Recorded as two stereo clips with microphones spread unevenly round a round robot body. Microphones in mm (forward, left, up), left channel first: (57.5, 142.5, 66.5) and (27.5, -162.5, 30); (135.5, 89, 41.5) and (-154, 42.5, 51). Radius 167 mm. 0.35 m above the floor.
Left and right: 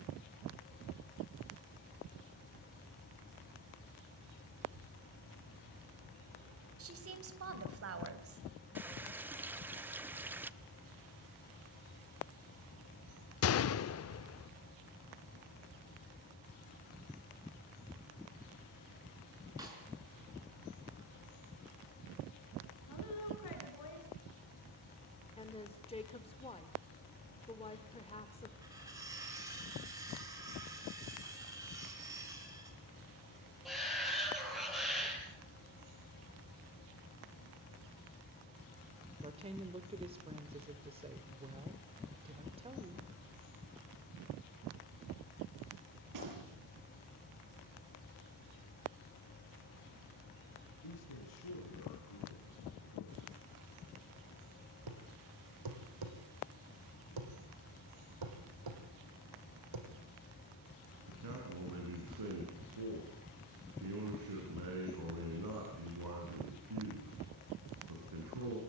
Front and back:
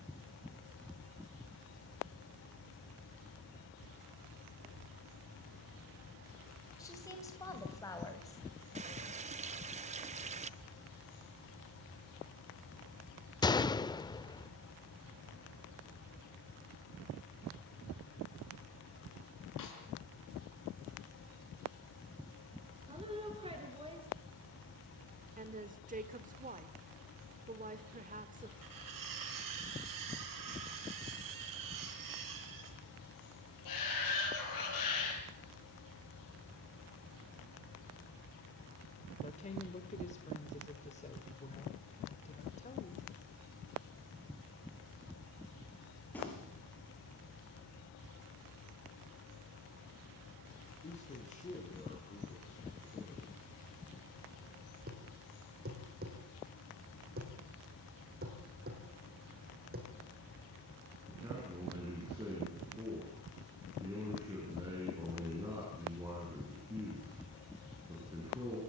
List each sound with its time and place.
4.6 s a child speaking: 125° right, 6 m
6.8 s a woman speaking: 70° right, 2.5 m
8.8 s a running tap: 150° right, 0.6 m
13.4 s a gunshot: 75° left, 0.6 m
19.6 s a snare drum: 20° right, 6 m
22.9 s a woman speaking: 120° left, 6.5 m
25.4 s a woman speaking: 150° left, 1.3 m
28.6 s cutlery clinking: 175° right, 3 m
33.6 s a shout: 5° right, 8.5 m
39.2 s a woman speaking: 45° right, 1.5 m
46.1 s a gunshot: 75° right, 6.5 m
50.8 s a man speaking: 75° left, 3 m
54.9 s a thud: 105° right, 4 m
61.1 s a man speaking: 90° right, 6 m